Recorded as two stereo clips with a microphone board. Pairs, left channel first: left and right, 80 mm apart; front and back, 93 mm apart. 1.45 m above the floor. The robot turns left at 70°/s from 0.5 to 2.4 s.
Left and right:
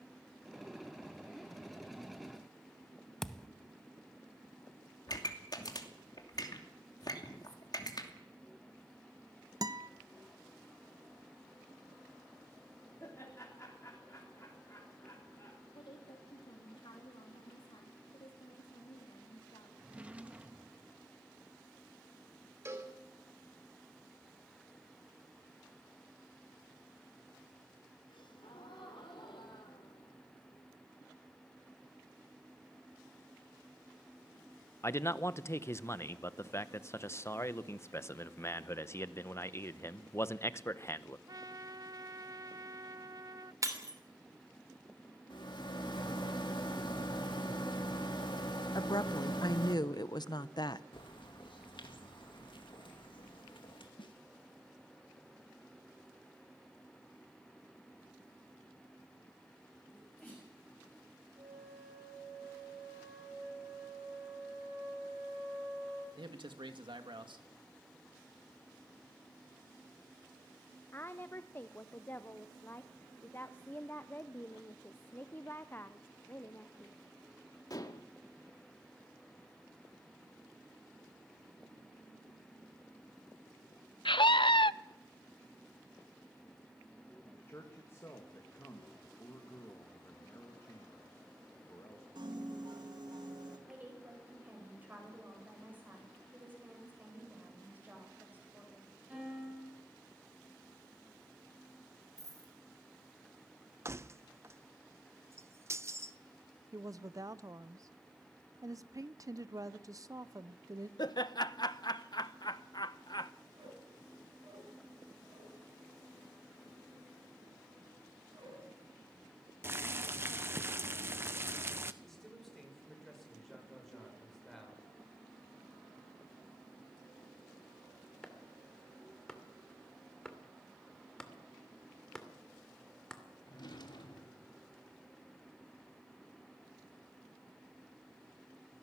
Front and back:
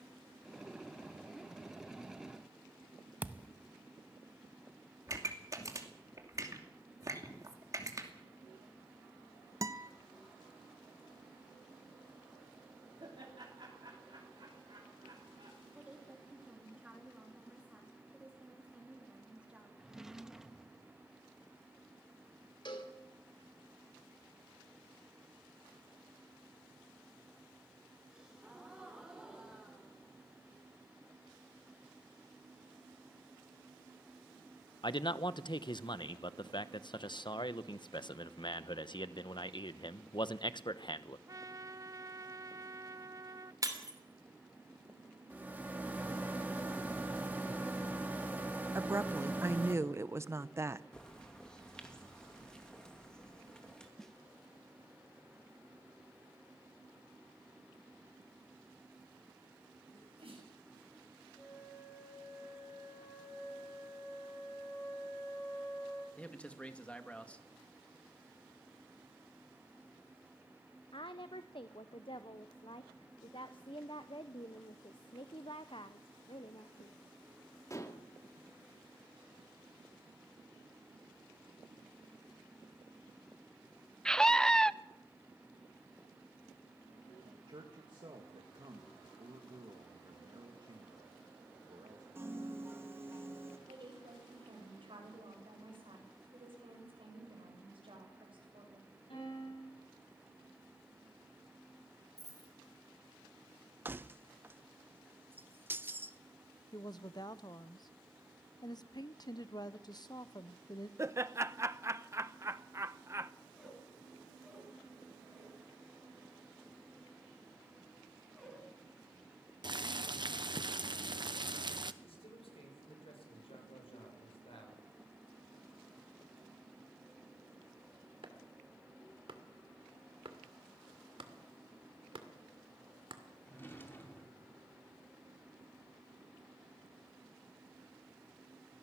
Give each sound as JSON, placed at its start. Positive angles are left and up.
{"t": 3.2, "sound": "a thud", "azimuth_deg": 170, "distance_m": 0.7}
{"t": 5.1, "sound": "a pop", "azimuth_deg": 125, "distance_m": 2.5}
{"t": 9.6, "sound": "a guitar", "azimuth_deg": -125, "distance_m": 1.0}
{"t": 13.0, "sound": "laughter", "azimuth_deg": 145, "distance_m": 3.0}
{"t": 15.8, "sound": "a woman speaking", "azimuth_deg": 105, "distance_m": 3.0}
{"t": 19.8, "sound": "a drawer", "azimuth_deg": -110, "distance_m": 0.7}
{"t": 22.6, "sound": "a cowbell", "azimuth_deg": -30, "distance_m": 2.5}
{"t": 28.1, "sound": "a gasp", "azimuth_deg": 95, "distance_m": 4.0}
{"t": 34.8, "sound": "a man speaking", "azimuth_deg": 35, "distance_m": 0.9}
{"t": 41.3, "sound": "a trumpet", "azimuth_deg": -130, "distance_m": 0.8}
{"t": 43.6, "sound": "breaking glass", "azimuth_deg": -130, "distance_m": 3.0}
{"t": 45.3, "sound": "a rattle", "azimuth_deg": 110, "distance_m": 3.5}
{"t": 48.8, "sound": "a woman speaking", "azimuth_deg": 120, "distance_m": 0.7}
{"t": 50.9, "sound": "a bird", "azimuth_deg": 80, "distance_m": 2.5}
{"t": 54.0, "sound": "a snare drum", "azimuth_deg": 85, "distance_m": 0.9}
{"t": 59.9, "sound": "a sneeze", "azimuth_deg": -175, "distance_m": 7.5}
{"t": 61.4, "sound": "a flute", "azimuth_deg": -75, "distance_m": 9.5}
{"t": 66.2, "sound": "a man speaking", "azimuth_deg": -75, "distance_m": 2.0}
{"t": 70.9, "sound": "a woman speaking", "azimuth_deg": 25, "distance_m": 0.7}
{"t": 77.7, "sound": "dishes clattering", "azimuth_deg": 55, "distance_m": 1.7}
{"t": 84.0, "sound": "a scream", "azimuth_deg": 80, "distance_m": 0.7}
{"t": 87.2, "sound": "a man speaking", "azimuth_deg": 150, "distance_m": 2.0}
{"t": 92.2, "sound": "a piano", "azimuth_deg": -115, "distance_m": 1.9}
{"t": 93.7, "sound": "a woman speaking", "azimuth_deg": -155, "distance_m": 8.0}
{"t": 99.1, "sound": "a piano", "azimuth_deg": -15, "distance_m": 10.0}
{"t": 102.2, "sound": "a dropped coin", "azimuth_deg": -45, "distance_m": 4.0}
{"t": 103.8, "sound": "keys jangling", "azimuth_deg": -125, "distance_m": 0.5}
{"t": 106.7, "sound": "a woman speaking", "azimuth_deg": -45, "distance_m": 0.8}
{"t": 111.0, "sound": "laughter", "azimuth_deg": 120, "distance_m": 0.9}
{"t": 113.4, "sound": "a squeak", "azimuth_deg": -95, "distance_m": 6.5}
{"t": 119.6, "sound": "boiling", "azimuth_deg": -150, "distance_m": 0.9}
{"t": 122.0, "sound": "a man speaking", "azimuth_deg": 5, "distance_m": 6.5}
{"t": 128.2, "sound": "chopping", "azimuth_deg": 170, "distance_m": 2.5}
{"t": 133.4, "sound": "a drawer", "azimuth_deg": 65, "distance_m": 2.5}